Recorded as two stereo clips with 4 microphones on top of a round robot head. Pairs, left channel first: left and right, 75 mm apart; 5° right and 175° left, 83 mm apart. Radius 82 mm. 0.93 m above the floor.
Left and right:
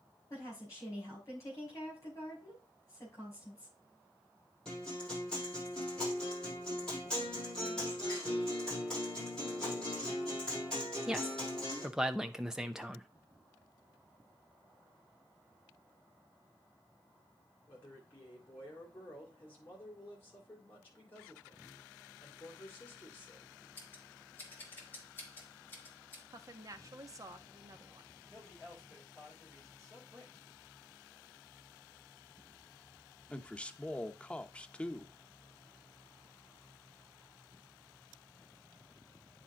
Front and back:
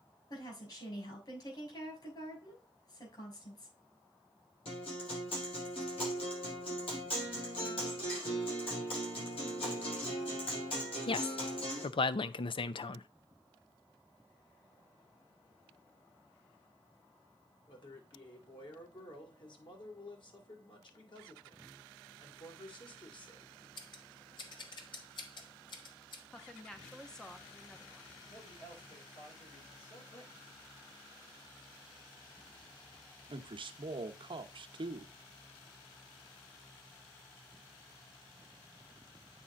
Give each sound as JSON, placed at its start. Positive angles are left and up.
{"t": 0.3, "sound": "a woman speaking", "azimuth_deg": 30, "distance_m": 6.5}
{"t": 4.7, "sound": "a guitar", "azimuth_deg": 10, "distance_m": 4.5}
{"t": 11.1, "sound": "a woman speaking", "azimuth_deg": -5, "distance_m": 0.6}
{"t": 17.7, "sound": "a man speaking", "azimuth_deg": 25, "distance_m": 2.5}
{"t": 23.8, "sound": "scissors", "azimuth_deg": 25, "distance_m": 1.4}
{"t": 26.3, "sound": "a woman speaking", "azimuth_deg": -85, "distance_m": 1.1}
{"t": 28.3, "sound": "a man speaking", "azimuth_deg": 10, "distance_m": 6.5}
{"t": 33.3, "sound": "a man speaking", "azimuth_deg": 165, "distance_m": 0.9}